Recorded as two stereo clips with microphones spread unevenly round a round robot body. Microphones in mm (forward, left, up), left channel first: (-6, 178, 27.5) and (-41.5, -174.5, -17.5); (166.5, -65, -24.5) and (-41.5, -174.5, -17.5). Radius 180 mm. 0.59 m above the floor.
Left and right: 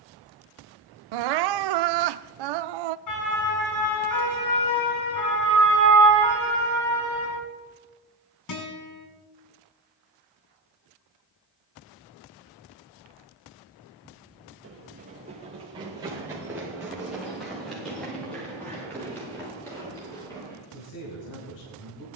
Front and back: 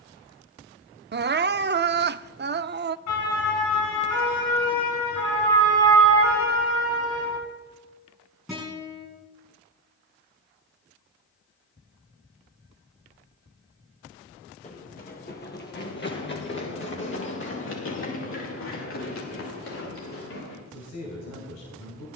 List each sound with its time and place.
1.1 s crying: 100° right, 0.5 m
3.1 s a siren: 45° left, 7.5 m
8.5 s a guitar: 120° left, 6 m
14.6 s running footsteps: 30° right, 2.5 m; by 20.6 s 5° left, 8.5 m
20.7 s a man speaking: 45° left, 3.5 m